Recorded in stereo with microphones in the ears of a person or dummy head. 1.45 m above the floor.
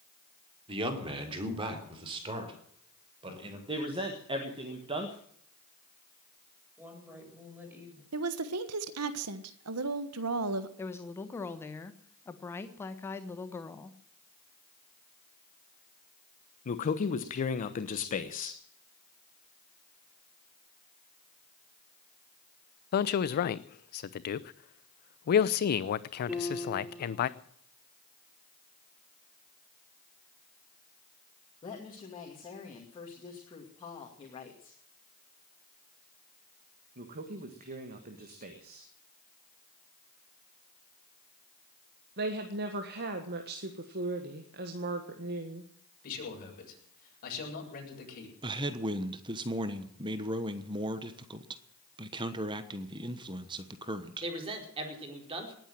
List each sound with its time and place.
0.7 s a man speaking: 30° right (ahead or behind), 3 m
3.7 s a man speaking: 25° right (ahead or behind), 1.8 m
6.8 s a woman speaking: 10° right (ahead or behind), 6.5 m
8.1 s a woman speaking: 85° right, 1.3 m
10.8 s a woman speaking: 15° left (ahead or behind), 1.4 m
16.6 s a man speaking: 40° left (ahead or behind), 1.1 m
22.9 s a man speaking: 50° left (ahead or behind), 0.8 m
26.3 s a piano: 5° right (ahead or behind), 7 m
31.6 s a woman speaking: 25° left (ahead or behind), 2.5 m
37.0 s a man speaking: 45° right (ahead or behind), 1.6 m
42.2 s a woman speaking: 55° right (ahead or behind), 1.6 m
46.0 s a man speaking: 55° left (ahead or behind), 7.5 m
48.4 s a man speaking: 25° right (ahead or behind), 1.1 m
54.2 s a man speaking: 30° right (ahead or behind), 4.5 m